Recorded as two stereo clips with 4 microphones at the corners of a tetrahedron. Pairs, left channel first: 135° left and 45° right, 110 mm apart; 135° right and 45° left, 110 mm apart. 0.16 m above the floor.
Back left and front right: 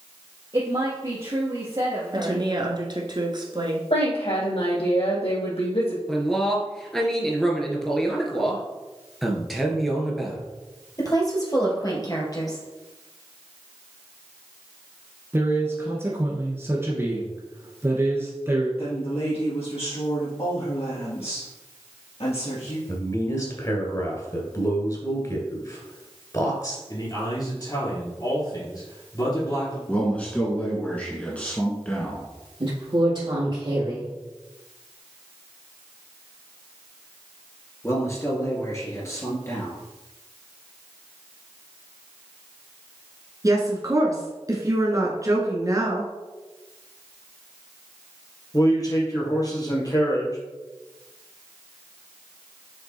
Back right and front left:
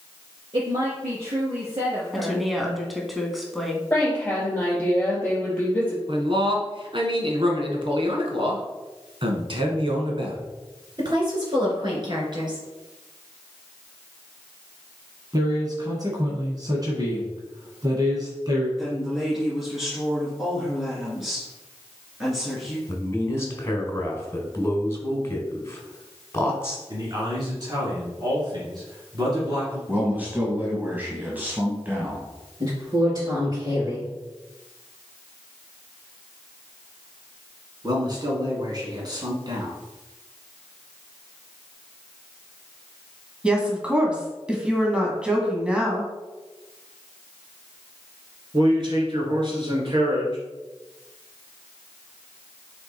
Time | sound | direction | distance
0.5 | a woman speaking | 5° left | 2.5 m
2.1 | a woman speaking | 45° right | 1.4 m
3.9 | a woman speaking | 150° left | 3.5 m
6.1 | a man speaking | 50° left | 1.6 m
9.2 | a man speaking | 45° left | 1.8 m
11.0 | a woman speaking | 85° left | 2.5 m
15.3 | a man speaking | 15° left | 1.7 m
18.8 | a woman speaking | 130° left | 2.5 m
22.9 | a woman speaking | 170° left | 1.9 m
26.9 | a man speaking | 90° left | 2.5 m
29.9 | a man speaking | 85° left | 1.4 m
32.6 | a woman speaking | straight ahead | 3.5 m
37.8 | a man speaking | 80° left | 2.5 m
43.4 | a woman speaking | 30° right | 1.7 m
48.5 | a man speaking | 85° left | 2.5 m